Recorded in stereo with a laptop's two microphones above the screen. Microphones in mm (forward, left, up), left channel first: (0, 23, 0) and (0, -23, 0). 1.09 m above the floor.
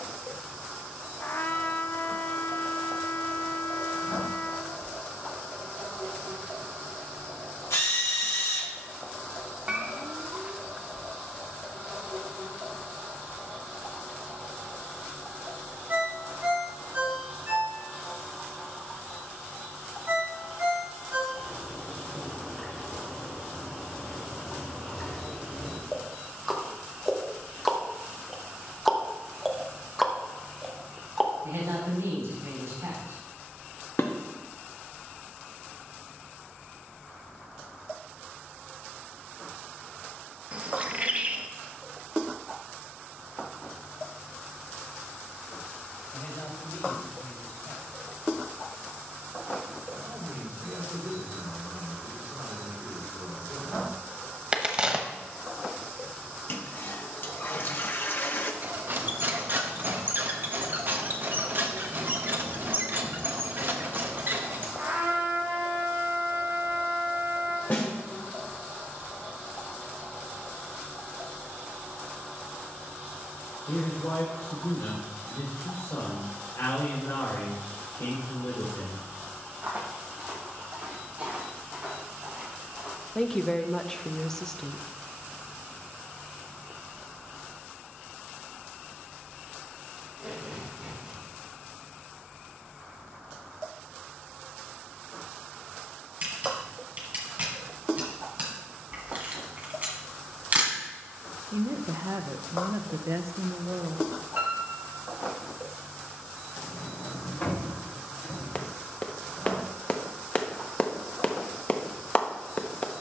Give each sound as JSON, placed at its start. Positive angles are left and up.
{"t": 1.2, "sound": "a trumpet", "side_deg": 50, "distance_m": 0.5}
{"t": 7.7, "sound": "a drill", "side_deg": 75, "distance_m": 1.6}
{"t": 9.7, "sound": "a bell", "side_deg": -25, "distance_m": 0.7}
{"t": 15.9, "sound": "a ringtone", "side_deg": -40, "distance_m": 4.5}
{"t": 21.3, "sound": "a zipper", "side_deg": 10, "distance_m": 1.8}
{"t": 25.9, "sound": "ticking", "side_deg": 5, "distance_m": 0.9}
{"t": 31.4, "sound": "a man speaking", "side_deg": -80, "distance_m": 3.0}
{"t": 34.0, "sound": "dishes clattering", "side_deg": 75, "distance_m": 0.9}
{"t": 40.5, "sound": "a bird", "side_deg": -30, "distance_m": 0.7}
{"t": 46.1, "sound": "a man speaking", "side_deg": 85, "distance_m": 4.5}
{"t": 49.9, "sound": "a man speaking", "side_deg": -80, "distance_m": 4.0}
{"t": 54.5, "sound": "a crack", "side_deg": -20, "distance_m": 1.0}
{"t": 56.5, "sound": "a toilet flushing", "side_deg": 45, "distance_m": 0.8}
{"t": 58.6, "sound": "cutlery clinking", "side_deg": -45, "distance_m": 0.7}
{"t": 64.8, "sound": "a trumpet", "side_deg": -55, "distance_m": 3.0}
{"t": 67.7, "sound": "a snare drum", "side_deg": 45, "distance_m": 2.0}
{"t": 73.7, "sound": "a man speaking", "side_deg": 65, "distance_m": 2.5}
{"t": 79.6, "sound": "footsteps", "side_deg": -50, "distance_m": 2.5}
{"t": 83.2, "sound": "a woman speaking", "side_deg": 15, "distance_m": 0.5}
{"t": 90.0, "sound": "tape being pulled", "side_deg": -20, "distance_m": 2.5}
{"t": 96.2, "sound": "a camera shutter", "side_deg": -35, "distance_m": 1.6}
{"t": 101.5, "sound": "a woman speaking", "side_deg": -65, "distance_m": 0.7}
{"t": 104.4, "sound": "a piano", "side_deg": -45, "distance_m": 2.5}
{"t": 106.6, "sound": "a sliding door", "side_deg": 35, "distance_m": 1.1}
{"t": 108.5, "sound": "a clap", "side_deg": 30, "distance_m": 0.8}